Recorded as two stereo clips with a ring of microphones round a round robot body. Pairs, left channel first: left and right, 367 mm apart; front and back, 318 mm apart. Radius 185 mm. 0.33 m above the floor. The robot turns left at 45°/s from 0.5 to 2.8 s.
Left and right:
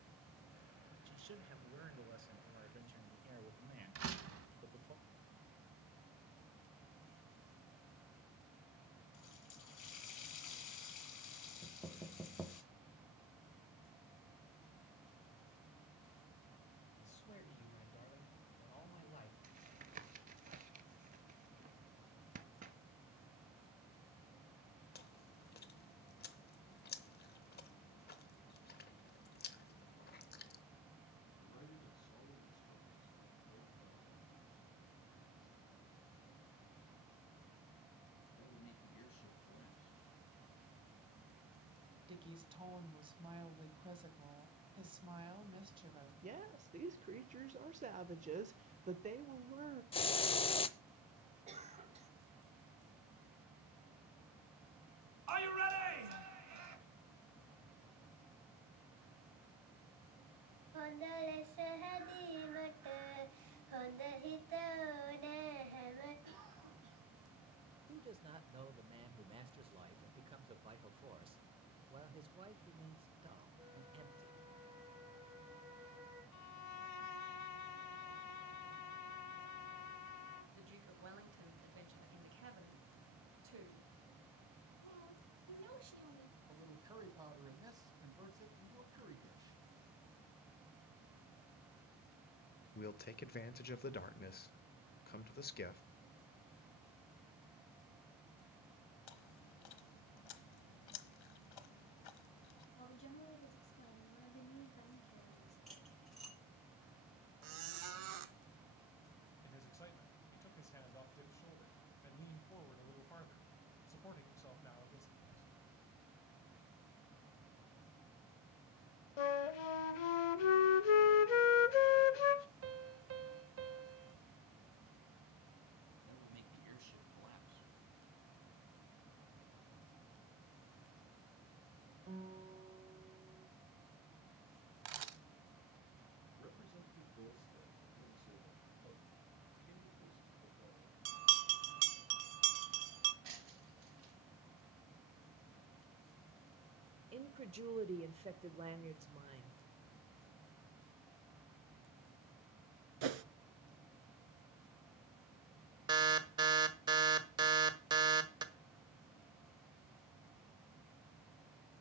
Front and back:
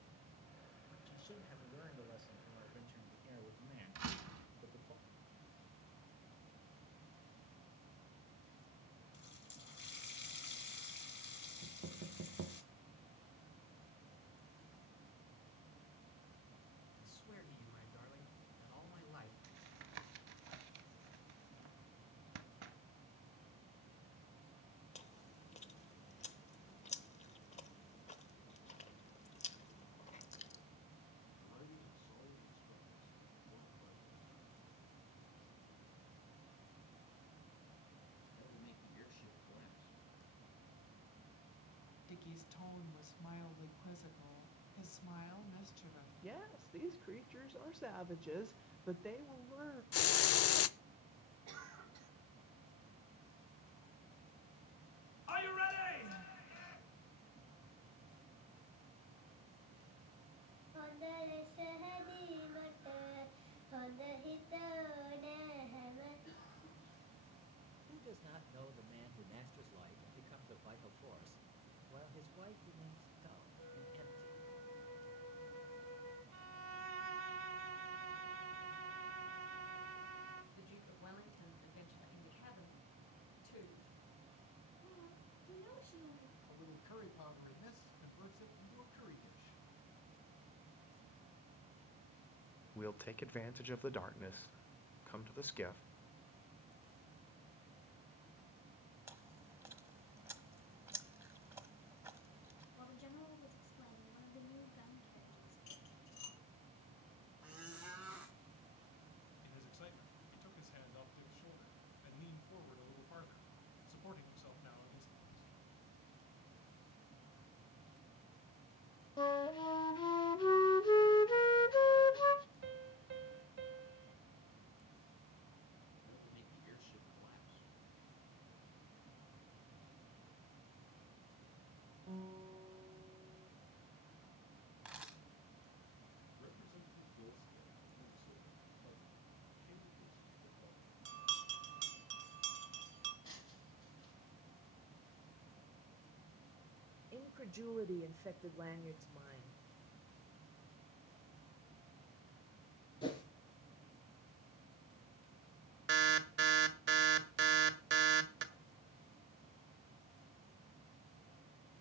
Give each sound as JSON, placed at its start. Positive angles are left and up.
{"t": 1.1, "sound": "a man speaking", "azimuth_deg": -60, "distance_m": 1.5}
{"t": 4.0, "sound": "a door slam", "azimuth_deg": -140, "distance_m": 1.9}
{"t": 9.1, "sound": "a running tap", "azimuth_deg": 55, "distance_m": 2.5}
{"t": 11.6, "sound": "knocking", "azimuth_deg": -175, "distance_m": 0.7}
{"t": 17.0, "sound": "a man speaking", "azimuth_deg": 25, "distance_m": 2.0}
{"t": 19.4, "sound": "tapping", "azimuth_deg": -160, "distance_m": 1.1}
{"t": 24.9, "sound": "chewing", "azimuth_deg": 50, "distance_m": 0.9}
{"t": 31.4, "sound": "a man speaking", "azimuth_deg": 10, "distance_m": 4.5}
{"t": 38.4, "sound": "a man speaking", "azimuth_deg": 35, "distance_m": 6.0}
{"t": 42.1, "sound": "a woman speaking", "azimuth_deg": -15, "distance_m": 2.0}
{"t": 46.2, "sound": "a woman speaking", "azimuth_deg": -95, "distance_m": 0.9}
{"t": 49.9, "sound": "a hiss", "azimuth_deg": 20, "distance_m": 0.6}
{"t": 51.5, "sound": "a cough", "azimuth_deg": -160, "distance_m": 1.4}
{"t": 55.3, "sound": "a shout", "azimuth_deg": -50, "distance_m": 3.5}
{"t": 60.7, "sound": "singing", "azimuth_deg": -105, "distance_m": 3.0}
{"t": 66.2, "sound": "a cough", "azimuth_deg": -65, "distance_m": 3.0}
{"t": 67.9, "sound": "a man speaking", "azimuth_deg": -140, "distance_m": 1.0}
{"t": 73.6, "sound": "a flute", "azimuth_deg": -165, "distance_m": 3.0}
{"t": 76.3, "sound": "a violin", "azimuth_deg": 135, "distance_m": 1.1}
{"t": 80.5, "sound": "a woman speaking", "azimuth_deg": -40, "distance_m": 2.5}
{"t": 84.8, "sound": "a woman speaking", "azimuth_deg": -85, "distance_m": 3.5}
{"t": 86.5, "sound": "a man speaking", "azimuth_deg": -10, "distance_m": 2.5}
{"t": 92.8, "sound": "a man speaking", "azimuth_deg": 75, "distance_m": 0.9}
{"t": 99.1, "sound": "chewing", "azimuth_deg": 100, "distance_m": 1.2}
{"t": 102.8, "sound": "a woman speaking", "azimuth_deg": 20, "distance_m": 5.0}
{"t": 105.7, "sound": "cutlery clinking", "azimuth_deg": 0, "distance_m": 6.0}
{"t": 107.4, "sound": "a squeak", "azimuth_deg": -95, "distance_m": 1.6}
{"t": 109.4, "sound": "a man speaking", "azimuth_deg": 10, "distance_m": 1.7}
{"t": 115.2, "sound": "whispering", "azimuth_deg": -10, "distance_m": 3.5}
{"t": 119.2, "sound": "a flute", "azimuth_deg": 75, "distance_m": 0.6}
{"t": 122.6, "sound": "a piano", "azimuth_deg": -130, "distance_m": 1.0}
{"t": 126.1, "sound": "a man speaking", "azimuth_deg": -50, "distance_m": 2.5}
{"t": 132.1, "sound": "a guitar", "azimuth_deg": -140, "distance_m": 1.4}
{"t": 134.8, "sound": "a camera shutter", "azimuth_deg": -95, "distance_m": 1.4}
{"t": 136.3, "sound": "a man speaking", "azimuth_deg": -5, "distance_m": 5.0}
{"t": 141.1, "sound": "a bell", "azimuth_deg": -120, "distance_m": 0.9}
{"t": 143.2, "sound": "breaking glass", "azimuth_deg": -80, "distance_m": 4.0}
{"t": 147.1, "sound": "a woman speaking", "azimuth_deg": -120, "distance_m": 1.0}
{"t": 153.0, "sound": "a whoosh", "azimuth_deg": -80, "distance_m": 1.1}
{"t": 155.9, "sound": "an alarm", "azimuth_deg": -160, "distance_m": 1.5}